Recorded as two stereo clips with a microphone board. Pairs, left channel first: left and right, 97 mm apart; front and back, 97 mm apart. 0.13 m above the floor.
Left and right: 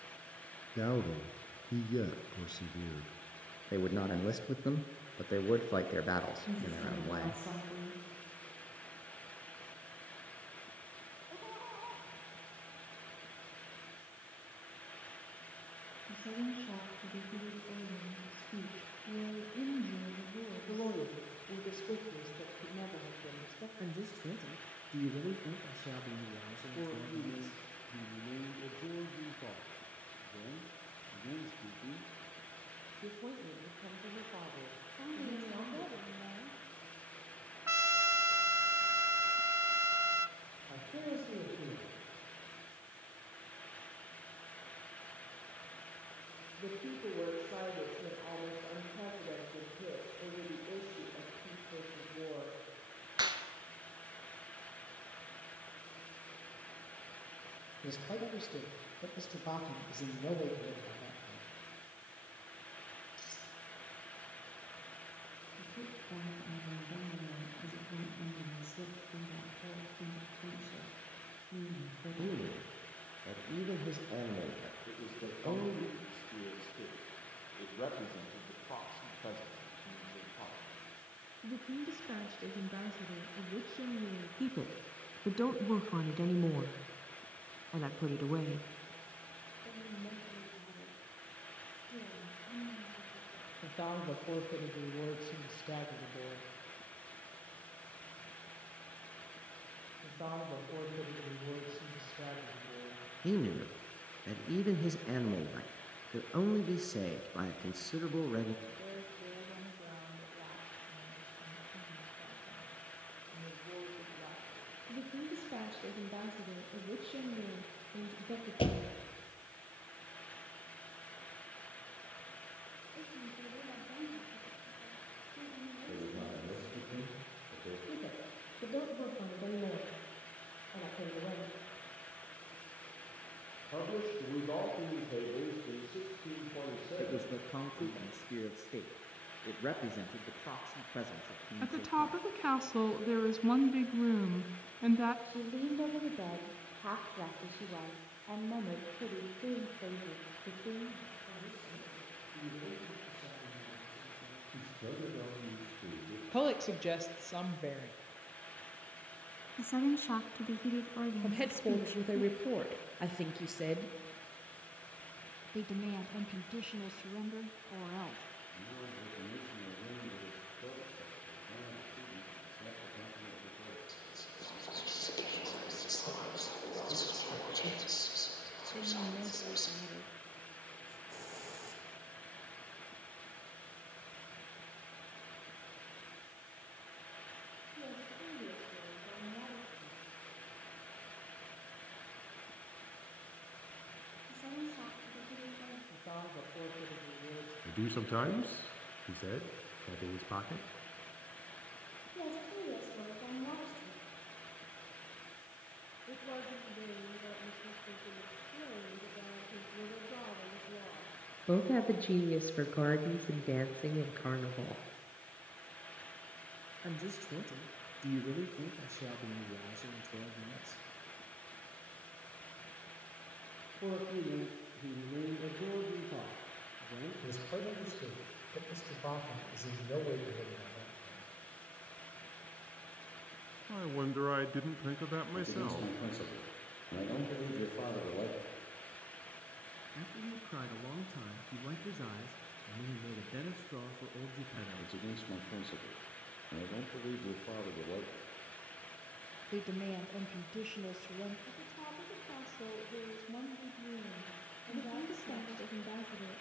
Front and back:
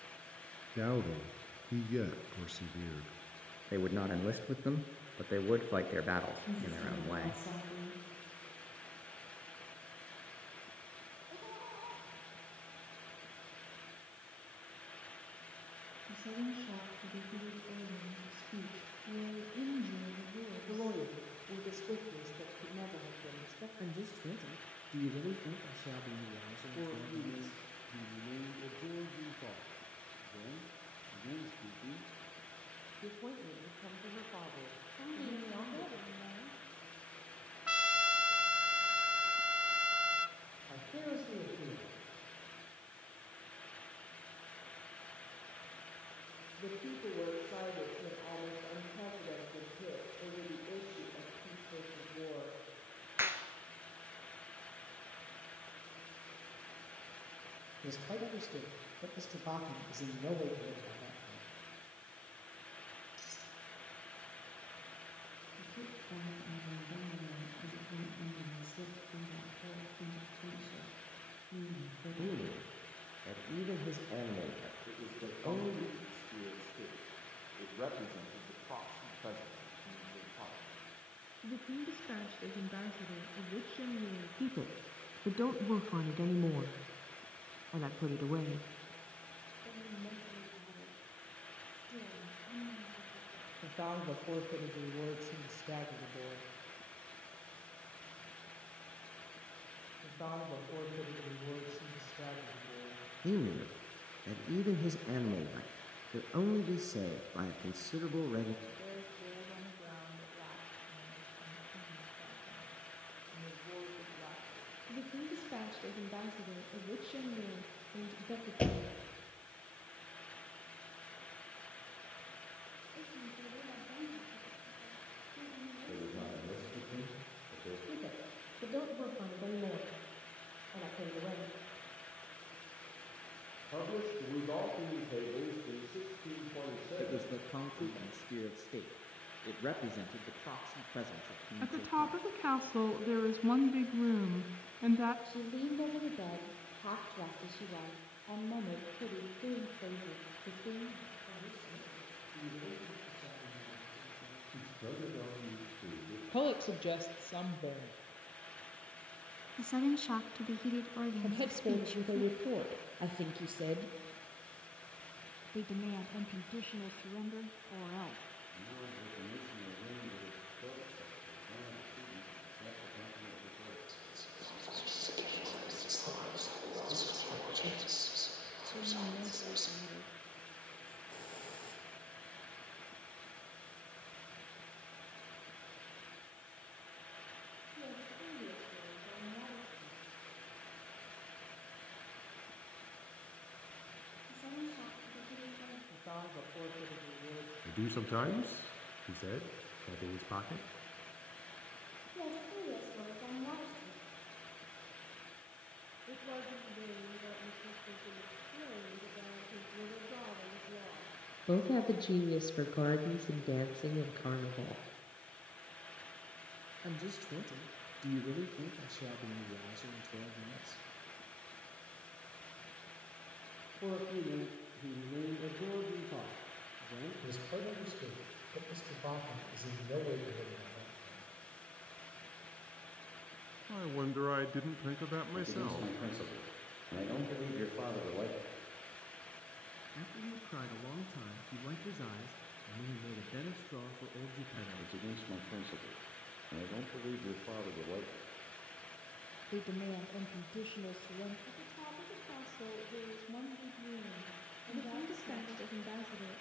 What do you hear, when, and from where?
0.8 s a man speaking: 125° left, 2.0 m; by 3.2 s 70° left, 1.8 m
3.7 s a man speaking: 115° left, 1.8 m
6.5 s a woman speaking: 20° right, 9.5 m
11.3 s laughter: 160° right, 7.5 m
16.1 s a woman speaking: 165° left, 3.5 m
20.7 s a woman speaking: 125° left, 6.5 m
23.8 s a man speaking: 135° right, 2 m
26.8 s a man speaking: 45° left, 3 m
33.0 s a woman speaking: 75° right, 4 m
35.0 s a woman speaking: 30° right, 4 m
37.7 s a trumpet: 110° right, 0.6 m
40.7 s a man speaking: 100° right, 8.5 m
46.6 s a woman speaking: 40° right, 6.5 m
53.2 s a clap: 120° right, 1.7 m
57.8 s a man speaking: 125° left, 6 m
63.2 s cutlery clinking: 50° left, 4 m
65.6 s a woman speaking: 25° left, 6.5 m
72.2 s a man speaking: 115° right, 4 m
74.9 s a man speaking: 115° left, 5.5 m
81.4 s a woman speaking: 70° right, 1.9 m
84.4 s a woman speaking: straight behind, 1.2 m
89.6 s a woman speaking: 60° left, 6 m
93.6 s a woman speaking: 120° left, 4 m
100.0 s a woman speaking: 55° right, 7 m
103.2 s a man speaking: 175° left, 1.2 m
108.7 s a woman speaking: 110° right, 5.5 m
114.9 s a woman speaking: 95° right, 4 m
118.6 s a door slam: 75° left, 2.5 m
123.0 s a woman speaking: 140° right, 8.5 m
125.9 s a man speaking: 80° right, 6.5 m
127.9 s a woman speaking: 105° left, 6.5 m
133.7 s a man speaking: 50° left, 5.5 m
137.0 s a man speaking: 40° left, 1.9 m
141.6 s a woman speaking: 155° right, 1.1 m
145.2 s a woman speaking: 20° right, 4.5 m
151.2 s a man speaking: 65° right, 9.5 m
154.5 s a man speaking: 70° right, 7 m
156.3 s a woman speaking: 5° left, 2.5 m
159.6 s a woman speaking: 65° left, 1.3 m
161.2 s a woman speaking: 175° right, 3 m
165.5 s a woman speaking: 30° right, 1.0 m
168.5 s a man speaking: 115° left, 7 m
173.9 s whispering: 135° left, 4.5 m
178.7 s a woman speaking: 5° right, 2.5 m
181.1 s a hiss: 35° right, 3 m
187.8 s a woman speaking: 140° right, 7.5 m
194.3 s a woman speaking: 25° right, 7.5 m
195.9 s a woman speaking: 70° left, 5.5 m
197.7 s a man speaking: 40° left, 1.8 m
202.2 s a woman speaking: 70° left, 9 m
206.1 s a woman speaking: 130° left, 4 m
211.5 s a woman speaking: 20° left, 1.9 m
216.8 s a man speaking: 145° right, 2.5 m
223.8 s a man speaking: 105° right, 4.5 m
227.2 s a man speaking: 155° left, 6.5 m
233.7 s a man speaking: 140° right, 1.2 m
235.3 s a man speaking: 105° left, 7 m
239.9 s a man speaking: 45° right, 1.7 m
244.8 s a man speaking: 110° left, 3.5 m
249.5 s a woman speaking: 5° right, 2.5 m
251.5 s a woman speaking: 40° left, 4 m
254.7 s a woman speaking: 95° left, 2.5 m